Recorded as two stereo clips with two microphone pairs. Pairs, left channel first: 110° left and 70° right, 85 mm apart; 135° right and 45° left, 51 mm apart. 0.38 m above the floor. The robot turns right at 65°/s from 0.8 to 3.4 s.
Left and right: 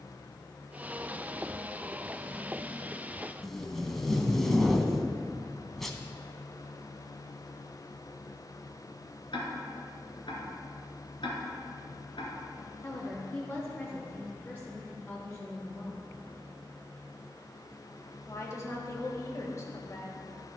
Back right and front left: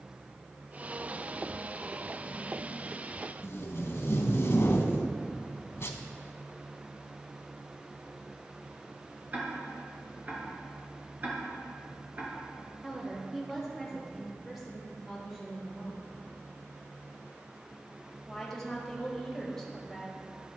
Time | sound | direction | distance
3.4 | tape being pulled | 165° right | 0.7 m
9.3 | ticking | 100° left | 1.7 m
12.8 | a woman speaking | 125° left | 1.1 m
18.3 | a woman speaking | 150° left | 1.5 m